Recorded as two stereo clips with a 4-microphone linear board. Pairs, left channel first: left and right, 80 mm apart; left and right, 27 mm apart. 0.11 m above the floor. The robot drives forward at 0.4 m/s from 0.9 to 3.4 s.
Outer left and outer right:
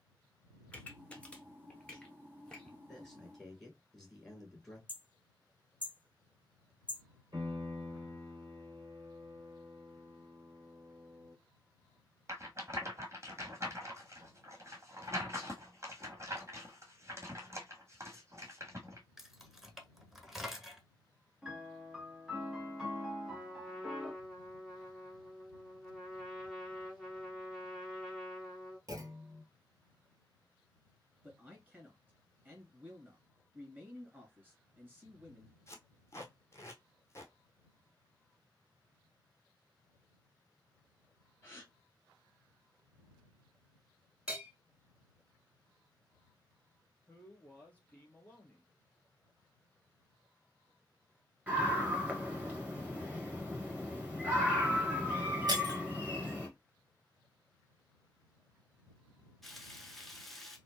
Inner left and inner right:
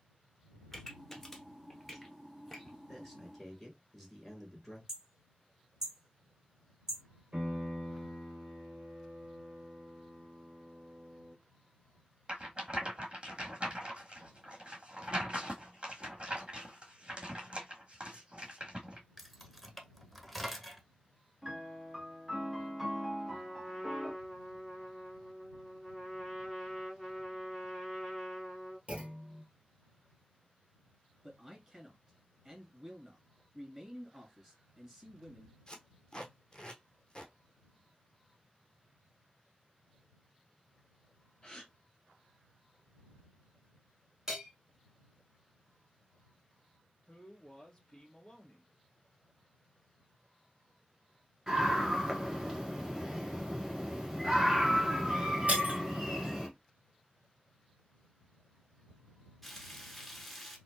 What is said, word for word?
This, I take it, is the end of the drum. But I cannot, and will not, remain in office and see women Who was P. Maloney?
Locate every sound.
0.7 s a pop: 15° left (ahead or behind), 0.9 m; by 2.8 s 10° left (ahead or behind), 1.4 m
2.9 s a man speaking: 5° left (ahead or behind), 2 m
4.9 s hammering: 20° right (ahead or behind), 0.7 m
7.3 s a piano: 60° right (ahead or behind), 2 m
12.3 s a rattle: 35° right (ahead or behind), 1.3 m
19.2 s keys jangling: 5° right (ahead or behind), 0.7 m
21.4 s a piano: 10° right (ahead or behind), 1.4 m
23.3 s a trumpet: 10° left (ahead or behind), 1.7 m
28.9 s a clunk: 45° right (ahead or behind), 1.2 m
31.2 s a man speaking: 25° right (ahead or behind), 1.8 m
35.7 s tape being pulled: 35° left (ahead or behind), 0.9 m
41.4 s a gasp: 30° left (ahead or behind), 1.9 m
44.3 s a bell: 15° right (ahead or behind), 1.8 m
47.1 s a man speaking: 20° left (ahead or behind), 1.8 m
51.5 s a scream: 20° right (ahead or behind), 1.3 m
55.5 s breaking glass: 55° right (ahead or behind), 1.6 m
59.4 s frying: centre (ahead or behind), 0.9 m